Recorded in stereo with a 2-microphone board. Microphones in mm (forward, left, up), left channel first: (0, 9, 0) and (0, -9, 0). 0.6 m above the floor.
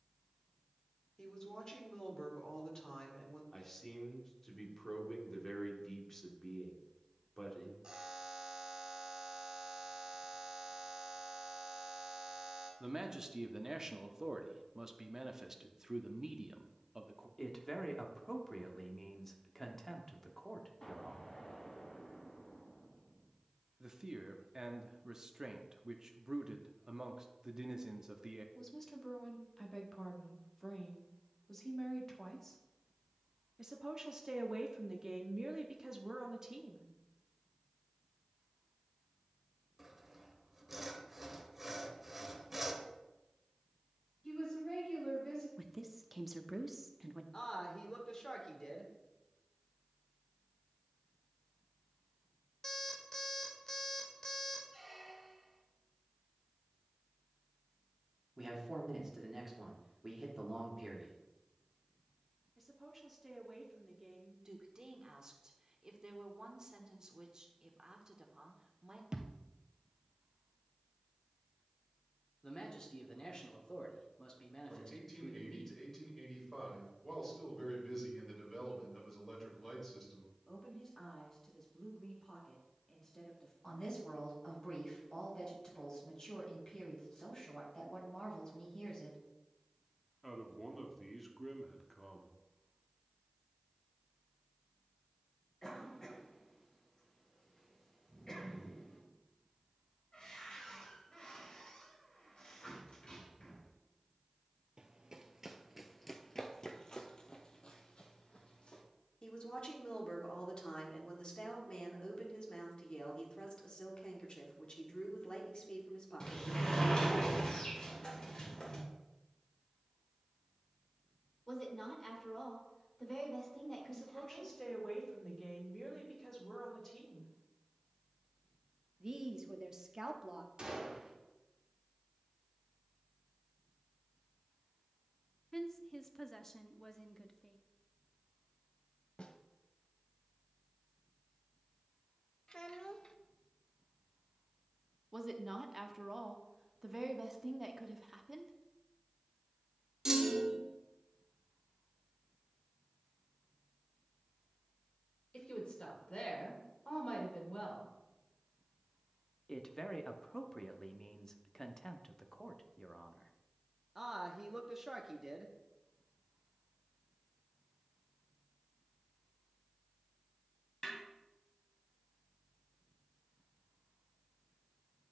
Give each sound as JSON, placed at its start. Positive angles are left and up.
{"t": 1.2, "sound": "a woman speaking", "side_deg": 35, "distance_m": 2.0}
{"t": 3.5, "sound": "a man speaking", "side_deg": 15, "distance_m": 1.5}
{"t": 7.8, "sound": "a buzzer", "side_deg": -45, "distance_m": 1.9}
{"t": 12.8, "sound": "a man speaking", "side_deg": -25, "distance_m": 0.7}
{"t": 17.4, "sound": "a man speaking", "side_deg": 10, "distance_m": 1.0}
{"t": 20.8, "sound": "an explosion", "side_deg": 45, "distance_m": 1.9}
{"t": 23.8, "sound": "a man speaking", "side_deg": -25, "distance_m": 0.6}
{"t": 28.6, "sound": "a woman speaking", "side_deg": 15, "distance_m": 1.2}
{"t": 33.6, "sound": "a woman speaking", "side_deg": -30, "distance_m": 0.7}
{"t": 39.8, "sound": "sawing", "side_deg": -5, "distance_m": 0.8}
{"t": 44.2, "sound": "a woman speaking", "side_deg": 15, "distance_m": 3.5}
{"t": 45.6, "sound": "a woman speaking", "side_deg": -5, "distance_m": 0.6}
{"t": 47.3, "sound": "a man speaking", "side_deg": 25, "distance_m": 1.6}
{"t": 52.6, "sound": "an alarm clock", "side_deg": 20, "distance_m": 1.2}
{"t": 54.7, "sound": "a squeak", "side_deg": -5, "distance_m": 0.7}
{"t": 58.4, "sound": "a man speaking", "side_deg": -20, "distance_m": 1.6}
{"t": 62.6, "sound": "a woman speaking", "side_deg": 5, "distance_m": 0.9}
{"t": 64.5, "sound": "a woman speaking", "side_deg": -30, "distance_m": 1.2}
{"t": 69.1, "sound": "a thud", "side_deg": -40, "distance_m": 1.0}
{"t": 72.4, "sound": "a man speaking", "side_deg": 45, "distance_m": 1.5}
{"t": 74.7, "sound": "a man speaking", "side_deg": 10, "distance_m": 3.0}
{"t": 80.5, "sound": "a woman speaking", "side_deg": 20, "distance_m": 1.2}
{"t": 83.6, "sound": "a woman speaking", "side_deg": 30, "distance_m": 4.0}
{"t": 90.2, "sound": "a man speaking", "side_deg": 0, "distance_m": 1.0}
{"t": 95.6, "sound": "a cough", "side_deg": 20, "distance_m": 4.0}
{"t": 100.1, "sound": "a cupboard door", "side_deg": 50, "distance_m": 3.0}
{"t": 104.8, "sound": "running footsteps", "side_deg": -40, "distance_m": 0.9}
{"t": 109.2, "sound": "a woman speaking", "side_deg": 50, "distance_m": 1.6}
{"t": 116.2, "sound": "a sliding door", "side_deg": 40, "distance_m": 2.5}
{"t": 121.5, "sound": "a woman speaking", "side_deg": 15, "distance_m": 2.5}
{"t": 123.9, "sound": "a woman speaking", "side_deg": 25, "distance_m": 1.9}
{"t": 129.0, "sound": "a woman speaking", "side_deg": -25, "distance_m": 0.8}
{"t": 130.6, "sound": "a gunshot", "side_deg": -50, "distance_m": 1.7}
{"t": 135.5, "sound": "a woman speaking", "side_deg": 20, "distance_m": 0.6}
{"t": 139.2, "sound": "a snare drum", "side_deg": 60, "distance_m": 0.7}
{"t": 142.5, "sound": "a child speaking", "side_deg": 45, "distance_m": 0.7}
{"t": 145.1, "sound": "a woman speaking", "side_deg": -10, "distance_m": 0.7}
{"t": 150.1, "sound": "a clunk", "side_deg": -30, "distance_m": 0.9}
{"t": 155.3, "sound": "a woman speaking", "side_deg": 60, "distance_m": 2.0}
{"t": 159.5, "sound": "a man speaking", "side_deg": 30, "distance_m": 0.7}
{"t": 163.9, "sound": "a man speaking", "side_deg": -15, "distance_m": 0.7}
{"t": 170.8, "sound": "a snare drum", "side_deg": 20, "distance_m": 2.5}